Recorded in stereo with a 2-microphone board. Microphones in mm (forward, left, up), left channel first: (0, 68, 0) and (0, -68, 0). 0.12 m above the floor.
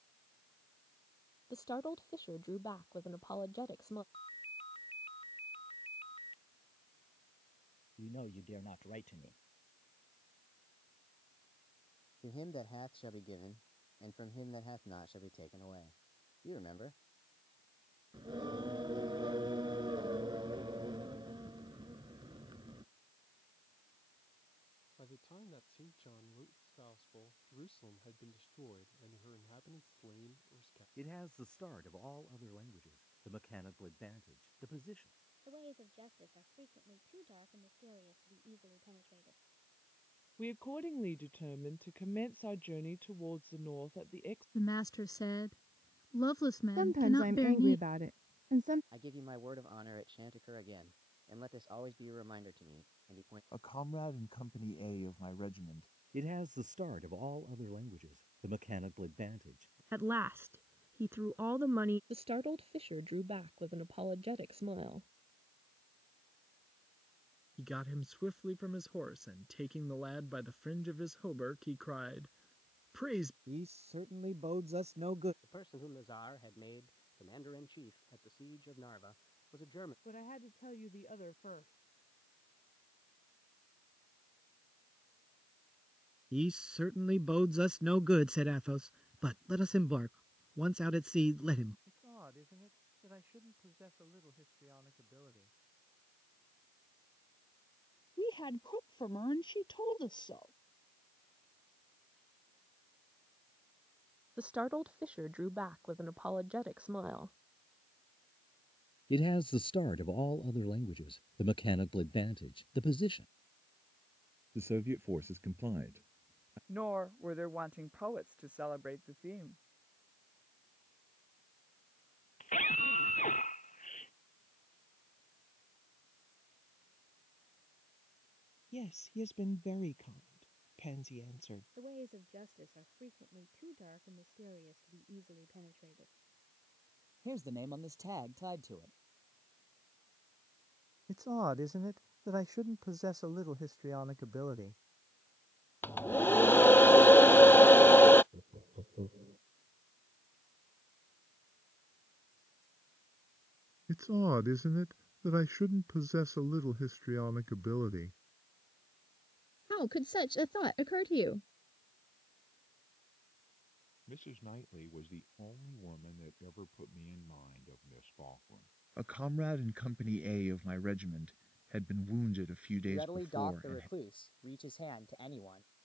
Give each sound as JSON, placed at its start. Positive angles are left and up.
{"t": 1.5, "sound": "a woman speaking", "side_deg": 30}
{"t": 4.1, "sound": "a ringtone", "side_deg": 45}
{"t": 8.0, "sound": "a man speaking", "side_deg": 70}
{"t": 12.2, "sound": "a man speaking", "side_deg": 45}
{"t": 18.1, "sound": "singing", "side_deg": -40}
{"t": 25.0, "sound": "a man speaking", "side_deg": 45}
{"t": 31.0, "sound": "a man speaking", "side_deg": 5}
{"t": 35.5, "sound": "a woman speaking", "side_deg": -45}
{"t": 40.4, "sound": "a woman speaking", "side_deg": 15}
{"t": 44.5, "sound": "a woman speaking", "side_deg": 30}
{"t": 46.8, "sound": "a woman speaking", "side_deg": -80}
{"t": 48.9, "sound": "a man speaking", "side_deg": -35}
{"t": 53.5, "sound": "a man speaking", "side_deg": 45}
{"t": 56.1, "sound": "a man speaking", "side_deg": -75}
{"t": 59.9, "sound": "a woman speaking", "side_deg": -20}
{"t": 62.1, "sound": "a woman speaking", "side_deg": -50}
{"t": 67.6, "sound": "a man speaking", "side_deg": 0}
{"t": 73.5, "sound": "a man speaking", "side_deg": -55}
{"t": 75.4, "sound": "a man speaking", "side_deg": 35}
{"t": 80.0, "sound": "a woman speaking", "side_deg": 85}
{"t": 86.3, "sound": "a man speaking", "side_deg": -5}
{"t": 91.9, "sound": "a man speaking", "side_deg": -15}
{"t": 98.2, "sound": "a woman speaking", "side_deg": 35}
{"t": 104.4, "sound": "a woman speaking", "side_deg": -10}
{"t": 109.1, "sound": "a man speaking", "side_deg": 40}
{"t": 114.5, "sound": "a man speaking", "side_deg": -20}
{"t": 116.7, "sound": "a woman speaking", "side_deg": -10}
{"t": 122.4, "sound": "a scream", "side_deg": 75}
{"t": 128.7, "sound": "a woman speaking", "side_deg": 60}
{"t": 131.8, "sound": "a woman speaking", "side_deg": -80}
{"t": 137.2, "sound": "a man speaking", "side_deg": -25}
{"t": 141.1, "sound": "a man speaking", "side_deg": -30}
{"t": 145.8, "sound": "a hair dryer", "side_deg": 15}
{"t": 148.3, "sound": "laughter", "side_deg": -70}
{"t": 153.9, "sound": "a man speaking", "side_deg": -25}
{"t": 159.7, "sound": "a woman speaking", "side_deg": 35}
{"t": 164.1, "sound": "a man speaking", "side_deg": 75}
{"t": 169.0, "sound": "a man speaking", "side_deg": -10}
{"t": 172.9, "sound": "a man speaking", "side_deg": 40}